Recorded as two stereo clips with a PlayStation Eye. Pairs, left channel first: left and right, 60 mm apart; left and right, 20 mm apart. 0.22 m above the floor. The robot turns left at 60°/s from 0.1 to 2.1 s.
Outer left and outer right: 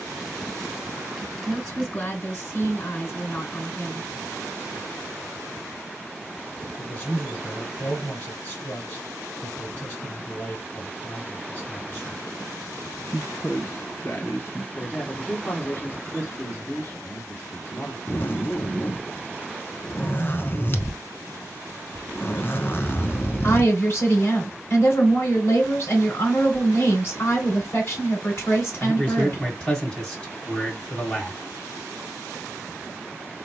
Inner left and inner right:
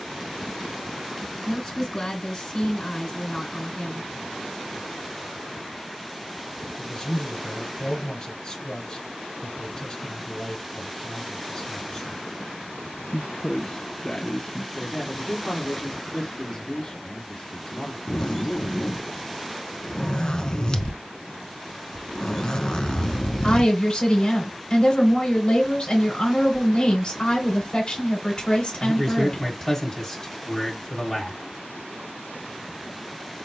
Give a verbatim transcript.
Ernst was glad those seeing eyes were not on him. It is usual to wait twelve months at the Scrubs before testing the life of a candidate establishment. Because that is conservative. Yeah, but the big one was crystallization, not just six months. I of your city am, and evermore your labors and your honorable names I with affection have retraced and heard. Reserved my pleasantest word for the last.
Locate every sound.
1.4 s a woman speaking: 175° left, 2.5 m; by 4.1 s 135° left, 2.5 m
6.8 s a man speaking: 35° left (ahead or behind), 2.5 m
13.1 s a man speaking: 50° left (ahead or behind), 1.6 m
14.8 s a man speaking: 40° left (ahead or behind), 2 m
18.1 s a zipper: 35° left (ahead or behind), 0.6 m
23.4 s a woman speaking: 40° left (ahead or behind), 2.5 m
28.8 s a man speaking: 15° left (ahead or behind), 1.8 m